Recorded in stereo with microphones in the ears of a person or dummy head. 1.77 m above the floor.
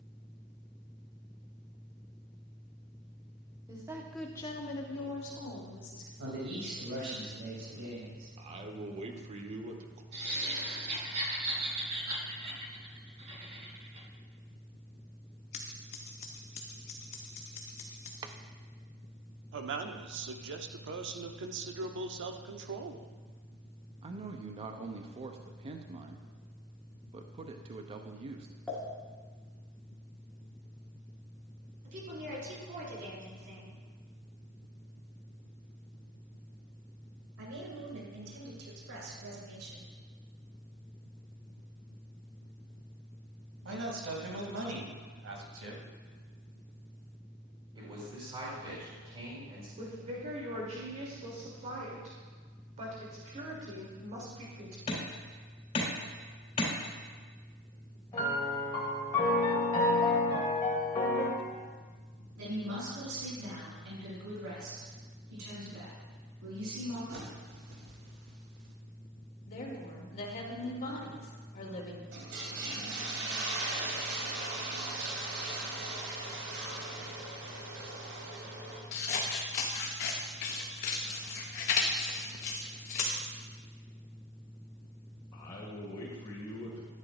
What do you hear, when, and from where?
3.7 s a woman speaking: 20° right (ahead or behind), 1.6 m; by 6.1 s 70° left (ahead or behind), 2.5 m
6.2 s a man speaking: 70° right (ahead or behind), 3 m
8.4 s a man speaking: 40° right (ahead or behind), 1.3 m
10.1 s laughter: 40° right (ahead or behind), 4.5 m
15.5 s scissors: 40° left (ahead or behind), 0.8 m
18.2 s boiling: 20° right (ahead or behind), 0.5 m
19.5 s a man speaking: 65° right (ahead or behind), 0.8 m
24.0 s a man speaking: 35° right (ahead or behind), 0.7 m
28.7 s a pop: 5° left (ahead or behind), 1.9 m
31.8 s a woman speaking: 45° right (ahead or behind), 5 m
37.4 s a woman speaking: 85° right, 2.5 m
43.6 s a man speaking: 85° right, 2.5 m
47.8 s a man speaking: 25° right (ahead or behind), 4.5 m
49.8 s a woman speaking: 35° right (ahead or behind), 3 m
54.9 s hammering: 35° left (ahead or behind), 3.5 m
58.1 s a piano: 20° left (ahead or behind), 1.7 m
62.4 s a woman speaking: 70° right (ahead or behind), 5 m
67.1 s a bird: 80° right, 2.5 m
69.5 s a woman speaking: 45° left (ahead or behind), 2.5 m
72.1 s a toilet flushing: 65° right (ahead or behind), 3.5 m
78.9 s scissors: 40° left (ahead or behind), 1.1 m
85.3 s a man speaking: 25° left (ahead or behind), 2 m